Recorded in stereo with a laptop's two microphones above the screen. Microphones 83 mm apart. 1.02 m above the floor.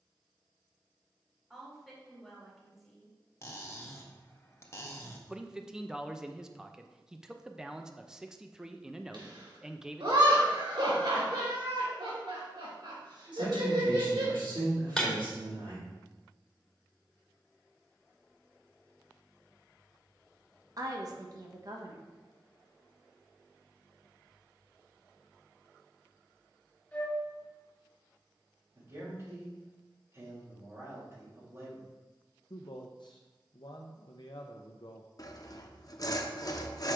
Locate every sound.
1.5 s a woman speaking: centre (ahead or behind), 3.5 m
3.4 s cutlery clinking: 35° left (ahead or behind), 0.7 m
5.3 s a man speaking: 5° right (ahead or behind), 0.6 m
9.1 s laughter: 70° right (ahead or behind), 2.5 m
13.3 s a man speaking: 70° right (ahead or behind), 2.5 m
15.0 s breaking glass: 10° left (ahead or behind), 2 m
20.8 s a woman speaking: 45° right (ahead or behind), 1.2 m
26.9 s a flute: 20° left (ahead or behind), 3 m
28.8 s a man speaking: 35° right (ahead or behind), 3.5 m
32.5 s a man speaking: 65° left (ahead or behind), 0.6 m
35.2 s sawing: 45° left (ahead or behind), 0.7 m